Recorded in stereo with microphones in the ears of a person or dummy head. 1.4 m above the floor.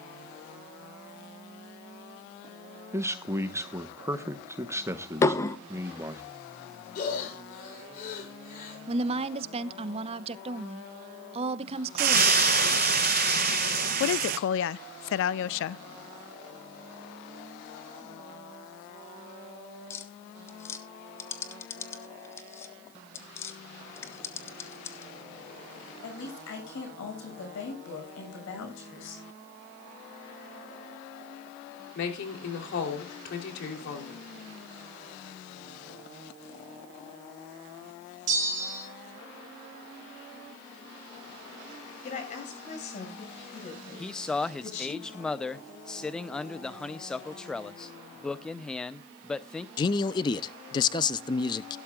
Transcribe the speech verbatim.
His squeaks were perfect successes made by. When the mind is bent on one object only, all becomes clear. What is it, Kolya? Said Alyosha. At least I can't alter the bank book and the vouchers. Making in the whole twenty-two volume. Did I ask myself repeatedly? He saw his aged mother sitting under the honeysuckle trellis, book in hand, but think... Genial idiot discusses the music.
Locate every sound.
2.9 s a man speaking: 15° right (ahead or behind), 0.8 m
5.2 s dishes clattering: 20° left (ahead or behind), 0.6 m
7.0 s breathing: 50° left (ahead or behind), 4.5 m
8.9 s a woman speaking: 35° right (ahead or behind), 0.7 m
12.0 s a splash: 55° right (ahead or behind), 0.8 m
14.0 s a woman speaking: 65° left (ahead or behind), 0.5 m
19.9 s tapping: 15° left (ahead or behind), 1.5 m
26.0 s a woman speaking: 80° left, 7 m
31.9 s a woman speaking: 60° left (ahead or behind), 3.5 m
38.3 s a bell: 40° right (ahead or behind), 1.5 m
42.0 s a woman speaking: 35° left (ahead or behind), 6.5 m
44.0 s a man speaking: 5° left (ahead or behind), 0.6 m
49.8 s a man speaking: 20° left (ahead or behind), 0.6 m